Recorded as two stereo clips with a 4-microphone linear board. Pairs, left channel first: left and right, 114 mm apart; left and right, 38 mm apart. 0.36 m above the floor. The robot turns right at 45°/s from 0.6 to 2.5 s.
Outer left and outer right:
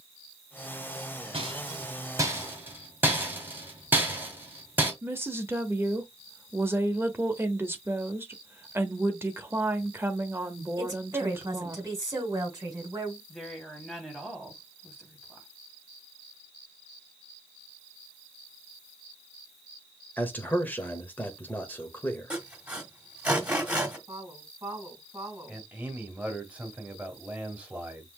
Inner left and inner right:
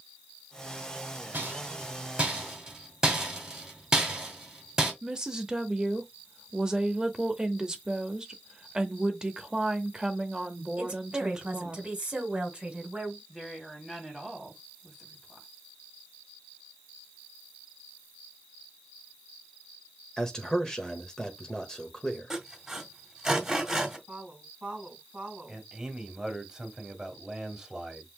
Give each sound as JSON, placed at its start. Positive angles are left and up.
{"t": 1.3, "sound": "a rattle", "side_deg": -55, "distance_m": 2.0}
{"t": 5.0, "sound": "a woman speaking", "side_deg": -20, "distance_m": 0.8}
{"t": 10.8, "sound": "a woman speaking", "side_deg": -30, "distance_m": 1.5}
{"t": 13.3, "sound": "a woman speaking", "side_deg": 0, "distance_m": 2.0}
{"t": 20.2, "sound": "a man speaking", "side_deg": 15, "distance_m": 1.1}
{"t": 22.3, "sound": "sawing", "side_deg": -15, "distance_m": 1.5}
{"t": 24.1, "sound": "a woman speaking", "side_deg": -25, "distance_m": 3.0}
{"t": 25.5, "sound": "a man speaking", "side_deg": -15, "distance_m": 1.7}